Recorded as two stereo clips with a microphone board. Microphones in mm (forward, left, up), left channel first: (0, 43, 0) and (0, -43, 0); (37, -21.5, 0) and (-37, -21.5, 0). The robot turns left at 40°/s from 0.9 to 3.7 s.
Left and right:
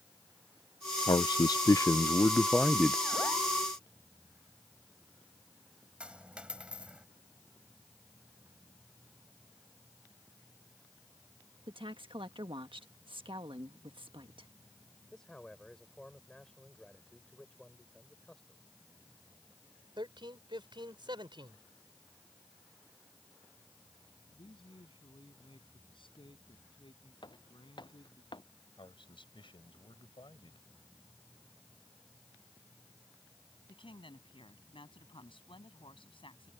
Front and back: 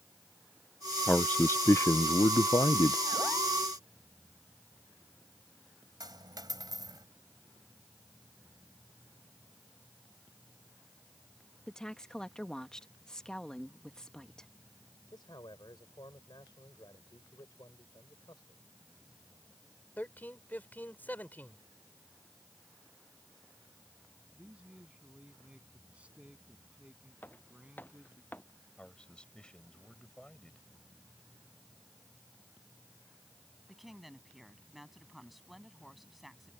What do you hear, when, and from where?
1.1 s a man speaking: 70° left; by 3.0 s 10° right
6.0 s a dropped coin: 165° right
11.7 s a woman speaking: 80° right
15.1 s a man speaking: 5° left
20.0 s a man speaking: 65° right
24.3 s a man speaking: 105° left
27.2 s footsteps: 65° left
28.8 s a man speaking: 75° left
33.7 s a woman speaking: 90° left